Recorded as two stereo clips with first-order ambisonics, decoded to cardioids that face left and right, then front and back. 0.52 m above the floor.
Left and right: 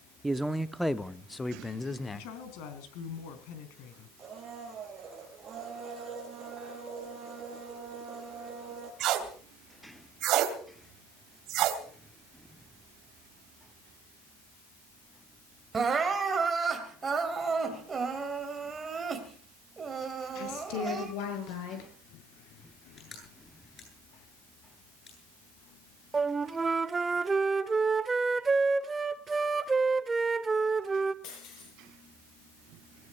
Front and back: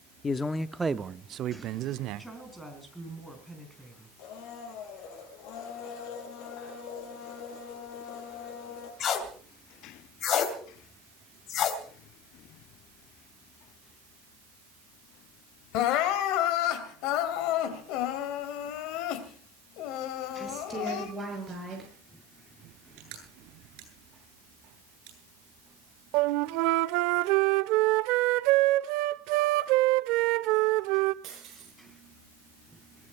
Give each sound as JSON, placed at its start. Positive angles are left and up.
{"t": 0.2, "sound": "a man speaking", "azimuth_deg": -25, "distance_m": 0.7}
{"t": 2.1, "sound": "a woman speaking", "azimuth_deg": 85, "distance_m": 4.0}
{"t": 4.2, "sound": "a blender", "azimuth_deg": -20, "distance_m": 4.5}
{"t": 9.0, "sound": "tape being pulled", "azimuth_deg": -50, "distance_m": 2.5}
{"t": 15.7, "sound": "crying", "azimuth_deg": -15, "distance_m": 2.5}
{"t": 20.4, "sound": "a woman speaking", "azimuth_deg": 95, "distance_m": 7.5}
{"t": 23.0, "sound": "crushing", "azimuth_deg": 160, "distance_m": 10.0}
{"t": 26.1, "sound": "a flute", "azimuth_deg": -165, "distance_m": 0.6}
{"t": 31.2, "sound": "breaking glass", "azimuth_deg": 125, "distance_m": 7.5}